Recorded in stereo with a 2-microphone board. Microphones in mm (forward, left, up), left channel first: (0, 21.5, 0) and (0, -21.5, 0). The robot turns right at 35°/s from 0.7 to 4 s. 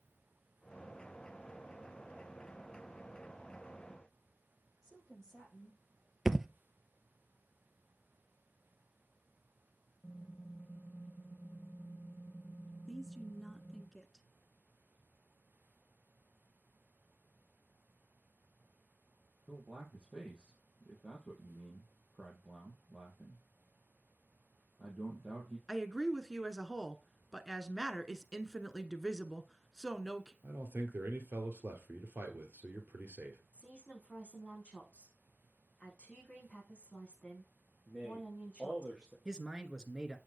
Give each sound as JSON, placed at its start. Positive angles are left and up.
{"t": 4.8, "sound": "a woman speaking", "side_deg": 10, "distance_m": 4.5}
{"t": 6.2, "sound": "a thud", "side_deg": -10, "distance_m": 0.6}
{"t": 10.0, "sound": "typing on a keyboard", "side_deg": 50, "distance_m": 2.5}
{"t": 12.9, "sound": "a woman speaking", "side_deg": 15, "distance_m": 1.1}
{"t": 19.5, "sound": "a man speaking", "side_deg": 10, "distance_m": 3.5}
{"t": 25.7, "sound": "a woman speaking", "side_deg": -5, "distance_m": 1.0}
{"t": 30.4, "sound": "a man speaking", "side_deg": -50, "distance_m": 2.5}
{"t": 33.5, "sound": "a woman speaking", "side_deg": 35, "distance_m": 6.0}
{"t": 37.9, "sound": "a man speaking", "side_deg": 10, "distance_m": 5.0}
{"t": 39.2, "sound": "a man speaking", "side_deg": -10, "distance_m": 1.4}